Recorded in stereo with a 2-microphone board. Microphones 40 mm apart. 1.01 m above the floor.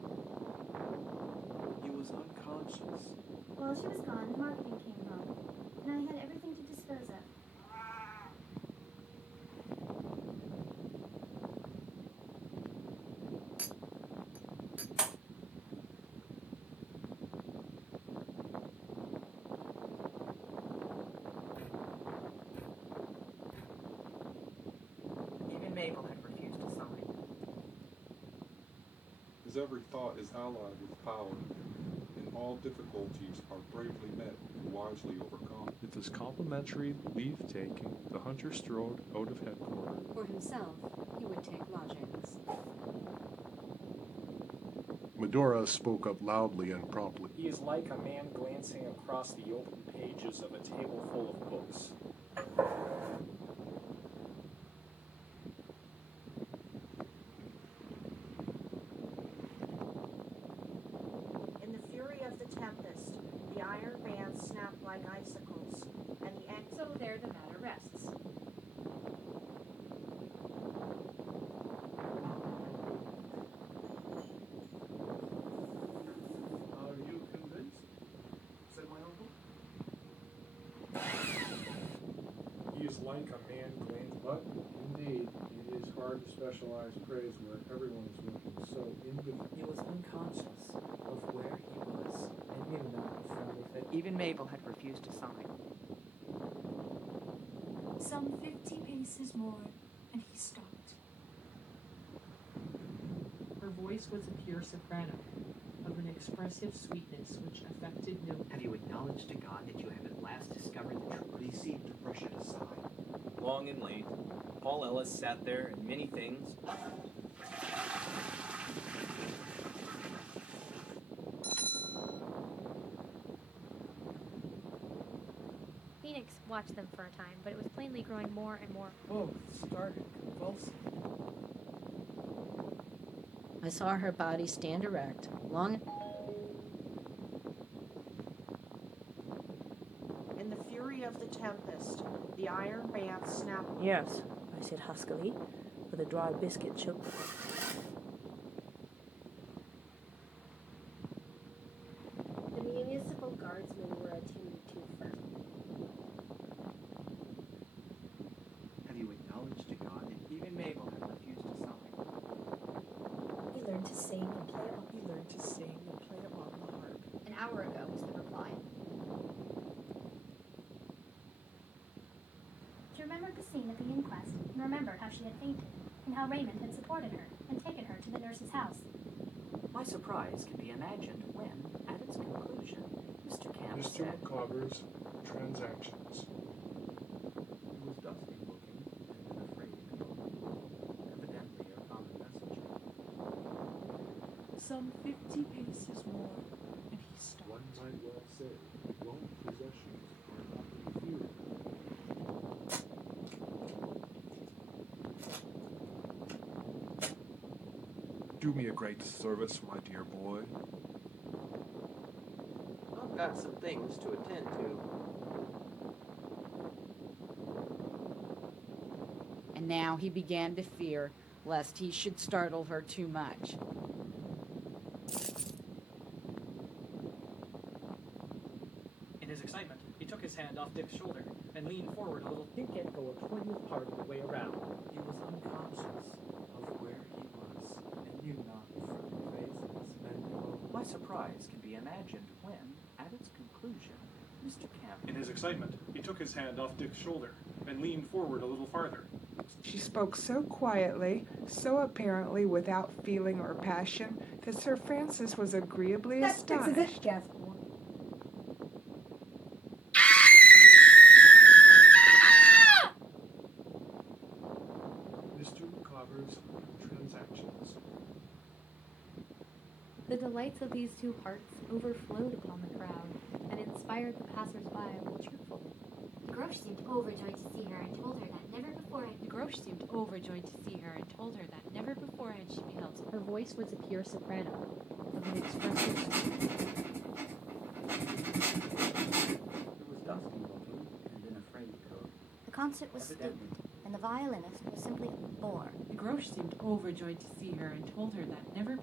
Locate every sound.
1.8 s a man speaking: 25° left (ahead or behind), 1.9 m; by 3.2 s 65° left (ahead or behind), 3 m
3.6 s a woman speaking: 85° right, 6 m
7.5 s a cat meowing: 80° left, 3.5 m
13.6 s a clink: 50° right (ahead or behind), 1.0 m
15.0 s a pop: 20° right (ahead or behind), 1.0 m
21.6 s a thud: 55° left (ahead or behind), 4.5 m
25.5 s a woman speaking: 60° left (ahead or behind), 3.5 m
29.4 s a man speaking: 25° right (ahead or behind), 2.5 m
35.8 s a man speaking: 25° left (ahead or behind), 0.5 m
40.1 s a woman speaking: 20° right (ahead or behind), 2 m
42.5 s a whoosh: 60° right (ahead or behind), 1.2 m
45.2 s a man speaking: 35° right (ahead or behind), 0.6 m
47.4 s a man speaking: 60° right (ahead or behind), 2 m
52.4 s a gunshot: 85° right, 5 m
55.3 s a whoosh: 55° left (ahead or behind), 1.2 m
61.6 s a woman speaking: 80° right, 3.5 m
66.7 s a woman speaking: 70° right (ahead or behind), 6 m
72.2 s a running tap: 80° right, 4 m
76.7 s a man speaking: 75° right (ahead or behind), 5.5 m
80.9 s sawing: 85° left, 2.5 m
82.7 s a man speaking: 80° right, 4.5 m
84.2 s a man speaking: 65° right (ahead or behind), 4.5 m
89.5 s a man speaking: 80° right, 5 m
93.9 s a woman speaking: 25° right (ahead or behind), 0.5 m
98.0 s a woman speaking: 85° left, 3.5 m
103.6 s a woman speaking: 85° left, 2.0 m
108.5 s a man speaking: 40° left (ahead or behind), 4 m
111.3 s a man speaking: 55° right (ahead or behind), 3 m
113.4 s a man speaking: 70° right (ahead or behind), 1.6 m
116.7 s a toilet flushing: 30° right (ahead or behind), 0.9 m
121.4 s a bell: 55° left (ahead or behind), 4.5 m
126.0 s a woman speaking: 10° right (ahead or behind), 0.8 m
129.0 s a woman speaking: 70° left (ahead or behind), 1.9 m
133.6 s a woman speaking: 20° right (ahead or behind), 0.7 m
135.9 s a ringtone: 65° left (ahead or behind), 1.5 m
140.4 s a woman speaking: 30° left (ahead or behind), 1.9 m
143.8 s a woman speaking: 60° right (ahead or behind), 0.6 m
147.0 s a zipper: 85° right, 1.6 m
152.5 s a woman speaking: 35° left (ahead or behind), 3.5 m
158.9 s a man speaking: 45° right (ahead or behind), 1.2 m
160.3 s a woman speaking: centre (ahead or behind), 1.9 m
163.5 s a woman speaking: 75° left (ahead or behind), 4 m
164.9 s a woman speaking: 55° right (ahead or behind), 1.0 m
167.2 s a woman speaking: 15° right (ahead or behind), 3 m
172.9 s a woman speaking: 85° right, 7.5 m
179.7 s a man speaking: 45° right (ahead or behind), 3 m
183.7 s a man speaking: 65° left (ahead or behind), 4 m
187.7 s a man speaking: 50° right (ahead or behind), 3.5 m
194.6 s a woman speaking: 35° left (ahead or behind), 2 m
197.4 s a man speaking: 75° right (ahead or behind), 3.5 m
202.7 s tape being pulled: 80° right, 5 m
208.4 s a man speaking: 60° right (ahead or behind), 1.0 m
212.9 s a woman speaking: 25° right (ahead or behind), 3 m
219.6 s a woman speaking: 25° right (ahead or behind), 0.6 m
225.1 s a dropped coin: 15° left (ahead or behind), 0.5 m
229.2 s a man speaking: 40° left (ahead or behind), 2.5 m
232.6 s a man speaking: 40° left (ahead or behind), 1.0 m
234.9 s a man speaking: 70° right (ahead or behind), 6.5 m
240.7 s a man speaking: 40° right (ahead or behind), 1.7 m
245.1 s a man speaking: 50° left (ahead or behind), 2.5 m
249.6 s a woman speaking: 35° left (ahead or behind), 0.8 m
256.2 s a woman speaking: 55° left (ahead or behind), 2.0 m
259.9 s a scream: 35° left (ahead or behind), 1.1 m
265.3 s a man speaking: 50° right (ahead or behind), 4.5 m
270.1 s a woman speaking: 45° left (ahead or behind), 1.5 m
276.3 s a woman speaking: 85° right, 7.5 m
279.2 s a woman speaking: 30° left (ahead or behind), 1.3 m
283.1 s a woman speaking: 15° left (ahead or behind), 0.6 m
285.1 s breathing: 85° right, 5 m
289.8 s a man speaking: 80° right, 6 m
292.5 s a woman speaking: 80° right, 1.0 m
295.9 s a woman speaking: 65° right (ahead or behind), 1.8 m